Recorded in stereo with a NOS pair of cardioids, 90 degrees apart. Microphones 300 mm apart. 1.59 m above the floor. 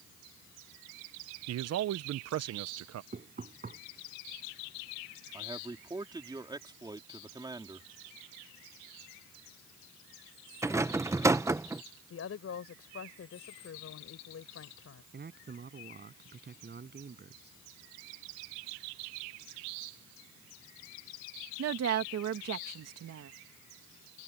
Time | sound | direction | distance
1.5 | a man speaking | 60° right | ?
3.1 | knocking | 30° right | ?
5.3 | a man speaking | 15° right | ?
10.6 | a rattle | 10° right | ?
12.1 | a woman speaking | 55° left | ?
15.1 | a man speaking | 35° right | ?
21.6 | a woman speaking | 60° right | ?